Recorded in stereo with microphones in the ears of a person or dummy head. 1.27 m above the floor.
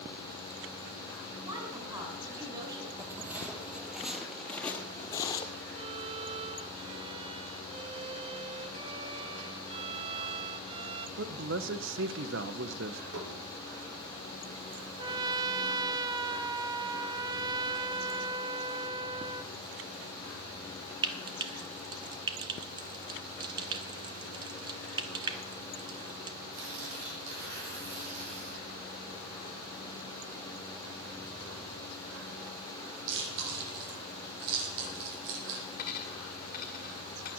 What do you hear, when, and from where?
1.4 s a woman speaking: 15° right (ahead or behind), 5 m
3.0 s footsteps: 5° right (ahead or behind), 3 m; by 5.5 s 35° left (ahead or behind), 2.5 m
5.7 s a violin: 20° right (ahead or behind), 1.0 m
11.2 s a man speaking: 65° right (ahead or behind), 0.9 m
13.1 s dishes clattering: 70° right (ahead or behind), 2.5 m
15.0 s a trumpet: 15° right (ahead or behind), 0.5 m
21.0 s frying: 15° right (ahead or behind), 1.2 m
26.5 s tearing paper: 85° right, 6 m
33.1 s chewing: 70° right (ahead or behind), 7.5 m
35.8 s a dropped coin: 40° left (ahead or behind), 1.1 m